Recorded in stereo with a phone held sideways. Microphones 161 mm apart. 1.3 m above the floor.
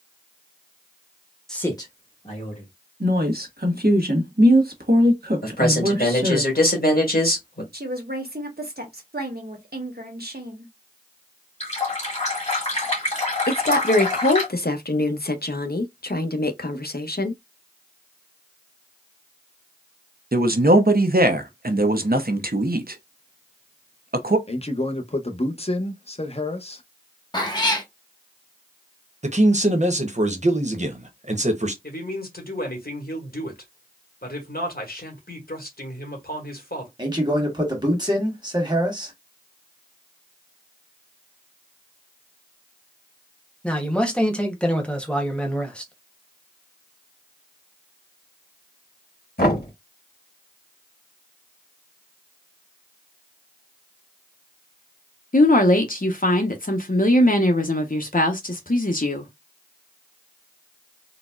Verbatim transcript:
Sit, I ordered. Noise, confusion, meals poorly cooked. Of present advantages served. Or disadvantages? What? She was racing up the steps, flaming with anger and shame. It's got very cold this afternoon, said Johnny, trying to make conversation. There was nobody there, and there was nothing to eat. Ain't you going to put the boots in? Said Harris. The king sent a message for his gillies again, and said for... If he means to do anything, he'll do it. But if not, I shan't be thrusting him upon his father. Ain't you going to put the boots in? Said Harris. Now, you must stay and take dinner with us while your men rest. Soon or late, you find that some familiar mannerism of your spouse displeases you.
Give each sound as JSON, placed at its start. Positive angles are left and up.
{"t": 1.5, "sound": "a man speaking", "side_deg": 0, "distance_m": 0.7}
{"t": 3.0, "sound": "a woman speaking", "side_deg": -80, "distance_m": 1.1}
{"t": 5.4, "sound": "a man speaking", "side_deg": 70, "distance_m": 1.6}
{"t": 7.7, "sound": "a woman speaking", "side_deg": -80, "distance_m": 1.0}
{"t": 11.6, "sound": "a running tap", "side_deg": 45, "distance_m": 1.9}
{"t": 13.5, "sound": "a woman speaking", "side_deg": 75, "distance_m": 0.6}
{"t": 20.3, "sound": "a man speaking", "side_deg": -70, "distance_m": 0.6}
{"t": 24.5, "sound": "a man speaking", "side_deg": 40, "distance_m": 0.6}
{"t": 27.3, "sound": "a cat meowing", "side_deg": 25, "distance_m": 0.8}
{"t": 29.2, "sound": "a man speaking", "side_deg": -50, "distance_m": 0.8}
{"t": 31.8, "sound": "a man speaking", "side_deg": 70, "distance_m": 1.3}
{"t": 37.0, "sound": "a man speaking", "side_deg": -25, "distance_m": 1.3}
{"t": 43.6, "sound": "a man speaking", "side_deg": 5, "distance_m": 0.8}
{"t": 49.4, "sound": "knocking", "side_deg": 85, "distance_m": 1.4}
{"t": 55.3, "sound": "a woman speaking", "side_deg": 60, "distance_m": 0.6}